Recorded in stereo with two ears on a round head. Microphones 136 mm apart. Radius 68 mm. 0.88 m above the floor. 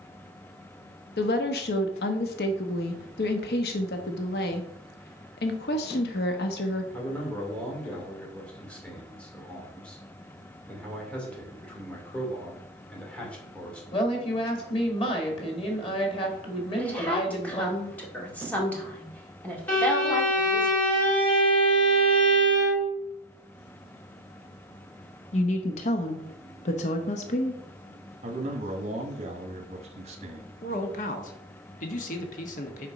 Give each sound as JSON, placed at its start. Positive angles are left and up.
{"t": 1.2, "sound": "a woman speaking", "side_deg": 70, "distance_m": 1.0}
{"t": 6.9, "sound": "a man speaking", "side_deg": 5, "distance_m": 2.0}
{"t": 13.9, "sound": "a woman speaking", "side_deg": 35, "distance_m": 2.0}
{"t": 16.8, "sound": "a woman speaking", "side_deg": 10, "distance_m": 2.0}
{"t": 19.7, "sound": "a violin", "side_deg": 10, "distance_m": 3.5}
{"t": 25.3, "sound": "a woman speaking", "side_deg": 45, "distance_m": 0.8}
{"t": 28.2, "sound": "a man speaking", "side_deg": -45, "distance_m": 1.6}
{"t": 30.6, "sound": "a man speaking", "side_deg": 55, "distance_m": 1.4}